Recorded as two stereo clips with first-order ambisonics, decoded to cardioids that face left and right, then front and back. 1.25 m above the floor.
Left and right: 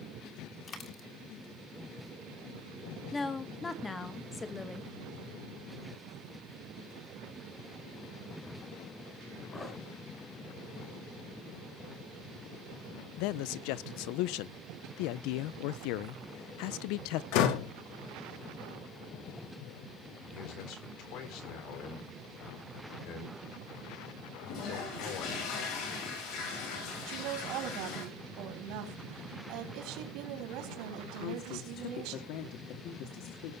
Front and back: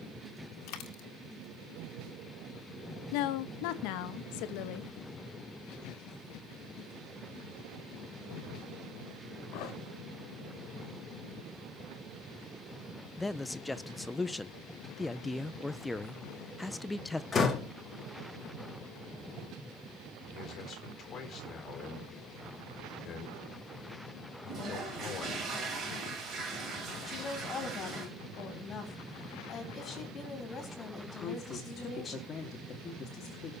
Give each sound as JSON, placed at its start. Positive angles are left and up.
{"t": 0.7, "sound": "a dropped coin", "azimuth_deg": 30, "distance_m": 1.8}
{"t": 3.1, "sound": "a woman speaking", "azimuth_deg": 15, "distance_m": 1.1}
{"t": 9.5, "sound": "a thud", "azimuth_deg": 15, "distance_m": 2.0}
{"t": 13.2, "sound": "a man speaking", "azimuth_deg": 85, "distance_m": 0.6}
{"t": 17.3, "sound": "a door slam", "azimuth_deg": 70, "distance_m": 1.7}
{"t": 20.3, "sound": "a man speaking", "azimuth_deg": 60, "distance_m": 3.5}
{"t": 24.5, "sound": "a toilet flushing", "azimuth_deg": 115, "distance_m": 6.5}
{"t": 27.1, "sound": "a woman speaking", "azimuth_deg": -65, "distance_m": 4.0}
{"t": 31.1, "sound": "a woman speaking", "azimuth_deg": 70, "distance_m": 2.5}